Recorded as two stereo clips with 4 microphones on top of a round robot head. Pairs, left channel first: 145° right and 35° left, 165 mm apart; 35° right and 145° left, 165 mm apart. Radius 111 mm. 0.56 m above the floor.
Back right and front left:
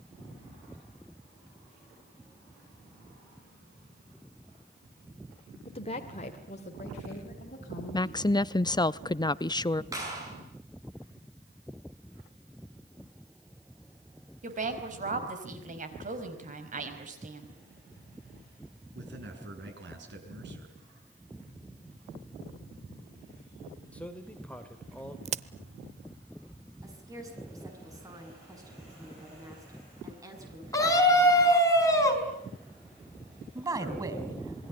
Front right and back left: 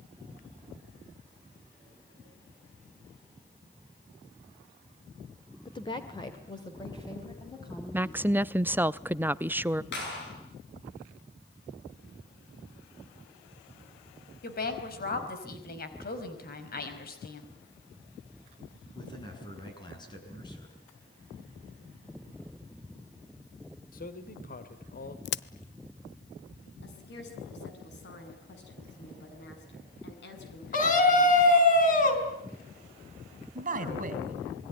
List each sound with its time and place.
5.7 s a woman speaking: 95° right, 1.8 m; by 8.4 s 100° right, 6 m
7.9 s a woman speaking: 155° right, 0.6 m
9.9 s a clap: 35° right, 9 m
14.4 s a woman speaking: 5° right, 5 m
18.9 s a man speaking: 30° left, 8 m
23.9 s a man speaking: 65° right, 2.5 m
25.2 s a crack: 15° right, 0.7 m
26.8 s a woman speaking: 35° right, 7 m
30.7 s a scream: 75° right, 6 m
33.5 s a man speaking: 105° left, 4 m